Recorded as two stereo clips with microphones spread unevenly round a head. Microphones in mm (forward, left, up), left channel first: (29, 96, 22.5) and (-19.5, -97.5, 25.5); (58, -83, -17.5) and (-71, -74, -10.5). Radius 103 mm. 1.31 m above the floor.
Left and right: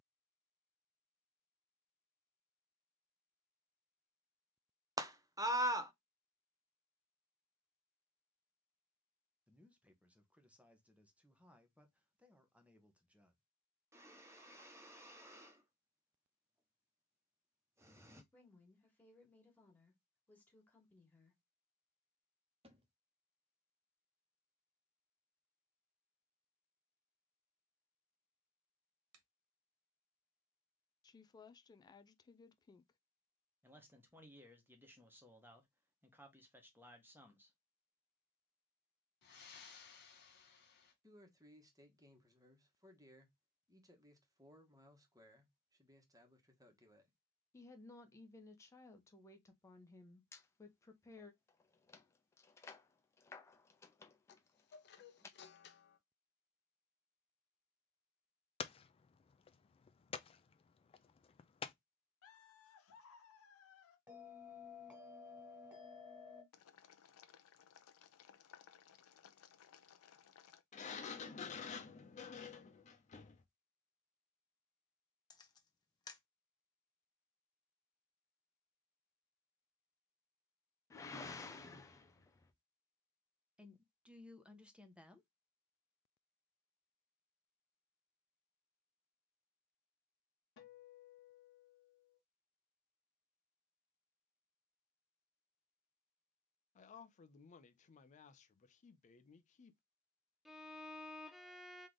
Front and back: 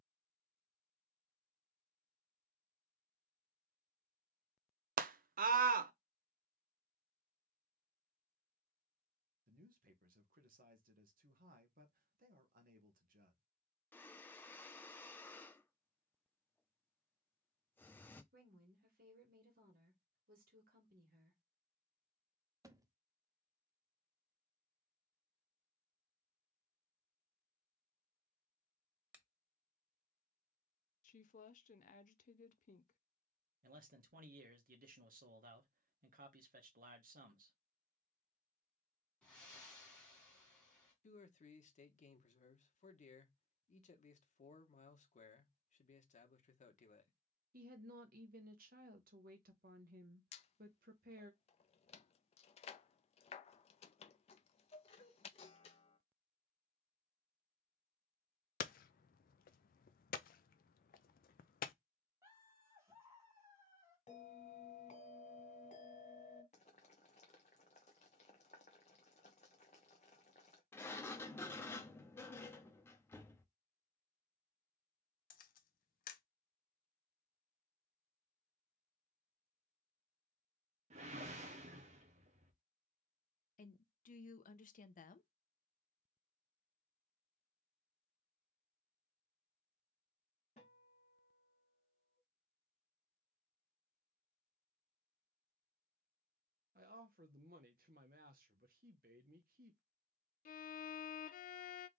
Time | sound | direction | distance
5.0 | a scream | straight behind | 0.7 m
9.5 | a man speaking | 170° left | 1.1 m
13.9 | breathing | 55° right | 0.8 m
18.3 | a woman speaking | 160° left | 1.7 m
22.6 | a thud | 145° right | 0.7 m
29.1 | a finger snap | 105° right | 1.6 m
31.0 | a woman speaking | 5° left | 0.6 m
33.6 | a man speaking | 175° left | 1.4 m
39.2 | breathing | 80° left | 1.6 m
41.0 | a man speaking | 30° right | 1.3 m
47.5 | a woman speaking | 155° left | 1.0 m
50.3 | a squeak | 5° left | 0.6 m
54.3 | a chime | 45° left | 0.7 m
58.6 | hammering | 10° left | 0.5 m
62.2 | laughter | 100° left | 1.1 m
64.1 | a bell | 25° right | 2 m
66.5 | boiling | 55° left | 0.7 m
70.7 | a sliding door | 60° left | 0.7 m
75.3 | a camera shutter | 5° left | 0.8 m
80.9 | a whoosh | 145° left | 0.7 m
83.6 | a woman speaking | 20° right | 1.0 m
90.6 | a guitar | 50° left | 1.5 m
96.8 | a man speaking | 135° left | 0.7 m
100.5 | a violin | 15° right | 0.5 m